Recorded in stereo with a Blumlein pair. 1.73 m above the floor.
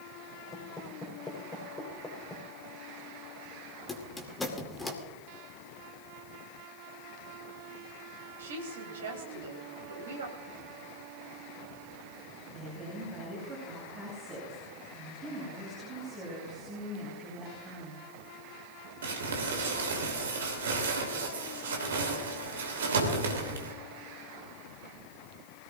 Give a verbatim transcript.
She suggested we are. They've been invited for half past six, and dinner is to be served soon after that time.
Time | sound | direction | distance
0.5 | footsteps | 5° left | 6 m
3.9 | a squeak | 10° left | 2.5 m
8.4 | a woman speaking | 60° right | 3.5 m
12.5 | a woman speaking | 20° right | 9 m
19.0 | crumpling | 65° right | 3 m